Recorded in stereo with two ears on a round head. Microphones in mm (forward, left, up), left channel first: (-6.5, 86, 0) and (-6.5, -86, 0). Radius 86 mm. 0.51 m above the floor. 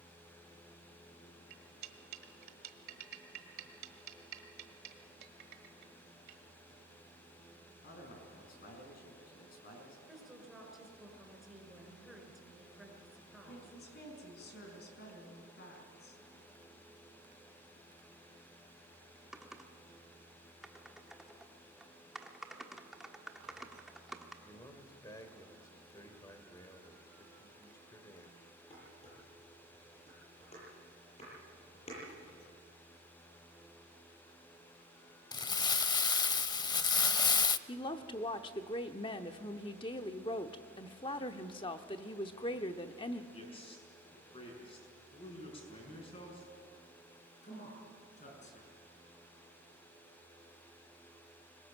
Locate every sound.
1.5 s cutlery clinking: 50° right (ahead or behind), 1.5 m
7.8 s a man speaking: 50° left (ahead or behind), 4.5 m
10.1 s a woman speaking: centre (ahead or behind), 5.5 m
13.5 s a woman speaking: 60° left (ahead or behind), 5 m
19.3 s typing on a keyboard: centre (ahead or behind), 1.2 m
24.4 s a man speaking: 20° left (ahead or behind), 2 m
28.7 s dishes clattering: 30° left (ahead or behind), 9 m
35.3 s crumpling: 20° left (ahead or behind), 0.5 m
37.7 s a woman speaking: 25° left (ahead or behind), 0.9 m
43.3 s a man speaking: 30° left (ahead or behind), 6.5 m
47.4 s a man speaking: 40° left (ahead or behind), 6 m